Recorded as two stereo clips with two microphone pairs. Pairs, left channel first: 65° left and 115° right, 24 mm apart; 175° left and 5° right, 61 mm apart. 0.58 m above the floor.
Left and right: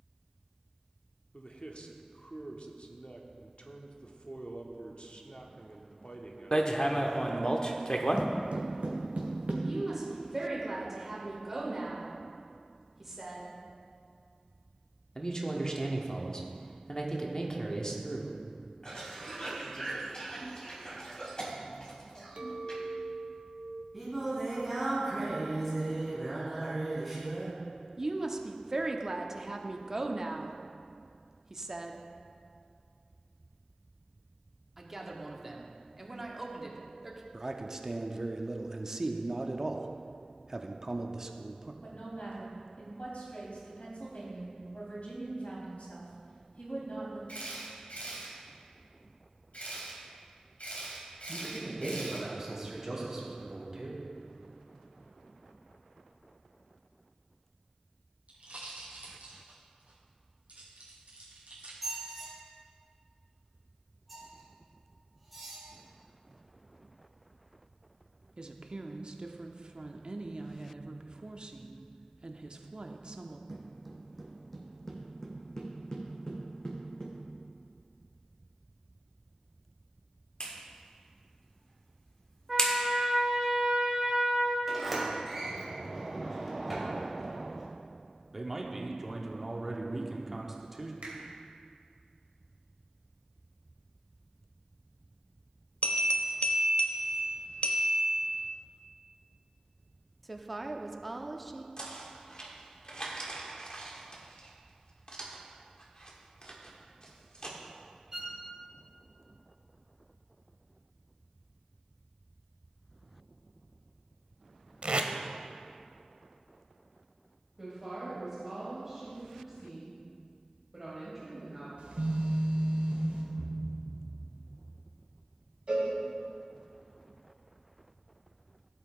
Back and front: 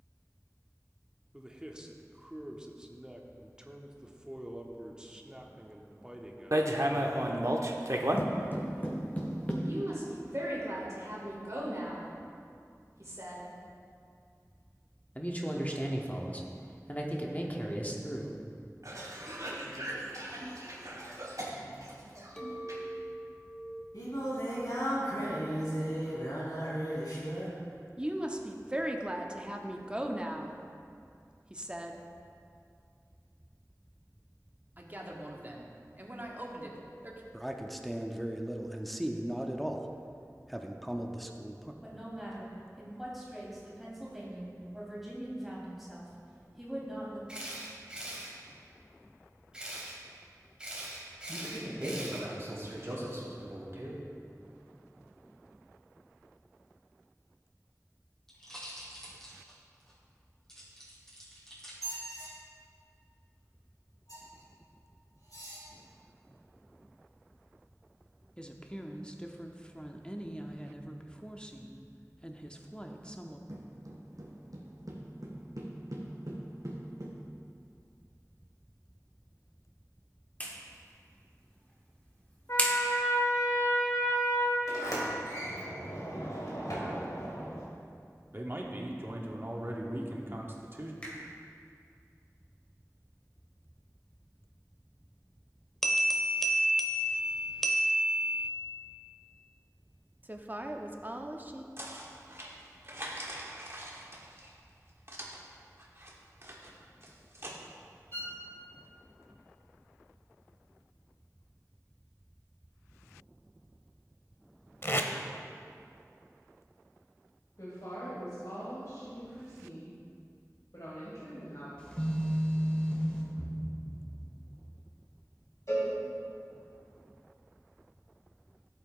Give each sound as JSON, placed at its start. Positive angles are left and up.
{"t": 1.3, "sound": "a man speaking", "azimuth_deg": 65, "distance_m": 0.9}
{"t": 6.5, "sound": "hammering", "azimuth_deg": 20, "distance_m": 0.8}
{"t": 8.2, "sound": "footsteps", "azimuth_deg": -150, "distance_m": 1.1}
{"t": 9.6, "sound": "a woman speaking", "azimuth_deg": -35, "distance_m": 1.6}
{"t": 15.2, "sound": "a man speaking", "azimuth_deg": 115, "distance_m": 1.1}
{"t": 18.8, "sound": "a cough", "azimuth_deg": 15, "distance_m": 3.0}
{"t": 22.4, "sound": "a clink", "azimuth_deg": -115, "distance_m": 0.9}
{"t": 23.9, "sound": "singing", "azimuth_deg": 160, "distance_m": 2.5}
{"t": 28.0, "sound": "a woman speaking", "azimuth_deg": -65, "distance_m": 0.7}
{"t": 34.8, "sound": "a man speaking", "azimuth_deg": -45, "distance_m": 1.3}
{"t": 37.3, "sound": "a man speaking", "azimuth_deg": -105, "distance_m": 0.7}
{"t": 41.8, "sound": "a woman speaking", "azimuth_deg": 80, "distance_m": 3.0}
{"t": 47.3, "sound": "a camera shutter", "azimuth_deg": 70, "distance_m": 2.5}
{"t": 51.3, "sound": "a man speaking", "azimuth_deg": -50, "distance_m": 3.0}
{"t": 58.3, "sound": "a pop", "azimuth_deg": -110, "distance_m": 3.5}
{"t": 61.8, "sound": "a squeak", "azimuth_deg": 155, "distance_m": 4.0}
{"t": 68.4, "sound": "a woman speaking", "azimuth_deg": -125, "distance_m": 0.8}
{"t": 73.5, "sound": "footsteps", "azimuth_deg": -35, "distance_m": 1.6}
{"t": 80.4, "sound": "a clap", "azimuth_deg": 110, "distance_m": 1.5}
{"t": 82.5, "sound": "a trumpet", "azimuth_deg": 170, "distance_m": 2.5}
{"t": 84.7, "sound": "a sliding door", "azimuth_deg": 170, "distance_m": 2.5}
{"t": 88.3, "sound": "a man speaking", "azimuth_deg": -40, "distance_m": 1.2}
{"t": 91.0, "sound": "a finger snap", "azimuth_deg": -120, "distance_m": 2.5}
{"t": 95.8, "sound": "a bell", "azimuth_deg": 85, "distance_m": 0.9}
{"t": 100.2, "sound": "a woman speaking", "azimuth_deg": -15, "distance_m": 0.6}
{"t": 101.8, "sound": "knocking", "azimuth_deg": 25, "distance_m": 1.4}
{"t": 108.1, "sound": "a violin", "azimuth_deg": -165, "distance_m": 1.4}
{"t": 114.8, "sound": "tape being pulled", "azimuth_deg": -145, "distance_m": 0.7}
{"t": 117.6, "sound": "a woman speaking", "azimuth_deg": 175, "distance_m": 2.5}
{"t": 121.8, "sound": "a phone buzzing", "azimuth_deg": -115, "distance_m": 1.3}
{"t": 123.4, "sound": "a thud", "azimuth_deg": 115, "distance_m": 1.0}
{"t": 125.7, "sound": "a cowbell", "azimuth_deg": -150, "distance_m": 2.5}